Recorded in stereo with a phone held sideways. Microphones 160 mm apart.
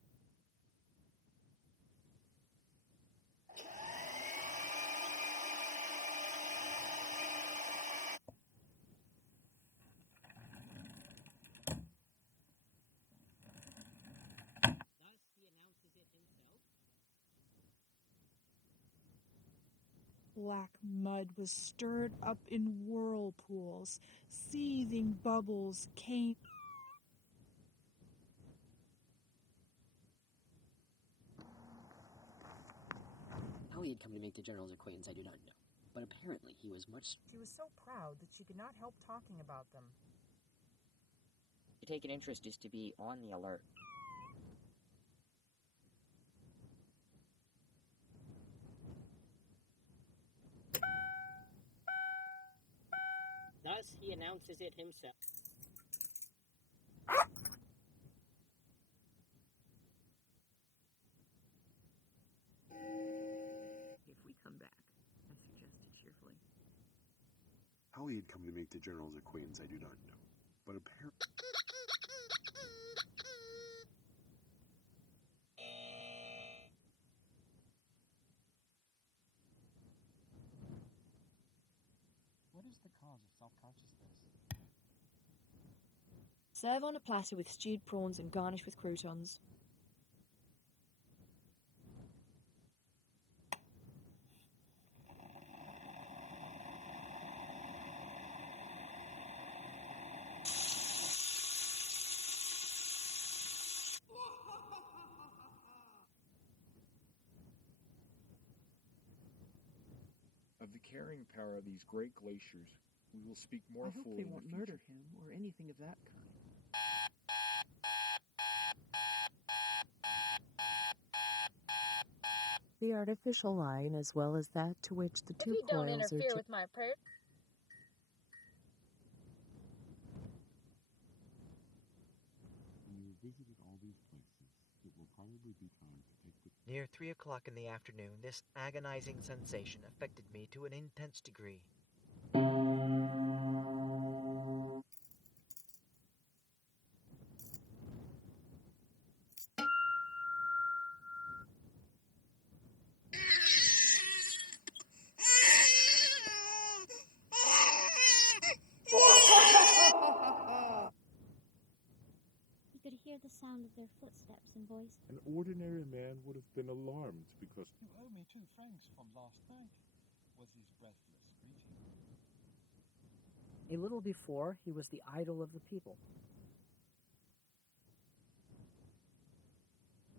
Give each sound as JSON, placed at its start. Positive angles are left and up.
{"t": 3.5, "sound": "a hair dryer", "side_deg": -60}
{"t": 8.3, "sound": "a drawer", "side_deg": -15}
{"t": 15.0, "sound": "a man speaking", "side_deg": 50}
{"t": 20.4, "sound": "a woman speaking", "side_deg": 50}
{"t": 26.4, "sound": "a cat meowing", "side_deg": 45}
{"t": 31.4, "sound": "footsteps", "side_deg": -25}
{"t": 33.7, "sound": "a man speaking", "side_deg": 35}
{"t": 37.3, "sound": "a woman speaking", "side_deg": -20}
{"t": 41.8, "sound": "a man speaking", "side_deg": -40}
{"t": 43.8, "sound": "a cat meowing", "side_deg": -15}
{"t": 50.7, "sound": "a chime", "side_deg": 65}
{"t": 53.6, "sound": "a man speaking", "side_deg": -55}
{"t": 55.2, "sound": "keys jangling", "side_deg": -15}
{"t": 57.1, "sound": "a zipper", "side_deg": 15}
{"t": 62.7, "sound": "a bell", "side_deg": 60}
{"t": 64.1, "sound": "a woman speaking", "side_deg": 15}
{"t": 67.9, "sound": "a man speaking", "side_deg": 25}
{"t": 71.2, "sound": "a squeak", "side_deg": 30}
{"t": 75.6, "sound": "a buzzer", "side_deg": -50}
{"t": 82.5, "sound": "a man speaking", "side_deg": 30}
{"t": 84.5, "sound": "a thud", "side_deg": -10}
{"t": 86.5, "sound": "a woman speaking", "side_deg": 45}
{"t": 93.5, "sound": "boiling", "side_deg": -55}
{"t": 100.5, "sound": "frying", "side_deg": 40}
{"t": 104.1, "sound": "laughter", "side_deg": 50}
{"t": 110.6, "sound": "a man speaking", "side_deg": 75}
{"t": 113.8, "sound": "a woman speaking", "side_deg": -65}
{"t": 116.7, "sound": "an alarm clock", "side_deg": 30}
{"t": 122.8, "sound": "a woman speaking", "side_deg": -20}
{"t": 125.4, "sound": "a woman speaking", "side_deg": 30}
{"t": 127.0, "sound": "a microwave", "side_deg": -30}
{"t": 132.9, "sound": "a man speaking", "side_deg": 55}
{"t": 136.7, "sound": "a man speaking", "side_deg": 5}
{"t": 142.3, "sound": "a piano", "side_deg": -40}
{"t": 144.9, "sound": "keys jangling", "side_deg": -25}
{"t": 149.6, "sound": "a guitar", "side_deg": -5}
{"t": 153.1, "sound": "a baby crying", "side_deg": 65}
{"t": 158.9, "sound": "laughter", "side_deg": -55}
{"t": 162.7, "sound": "a woman speaking", "side_deg": -40}
{"t": 165.1, "sound": "a man speaking", "side_deg": -70}
{"t": 167.8, "sound": "a man speaking", "side_deg": -45}
{"t": 173.7, "sound": "a man speaking", "side_deg": 15}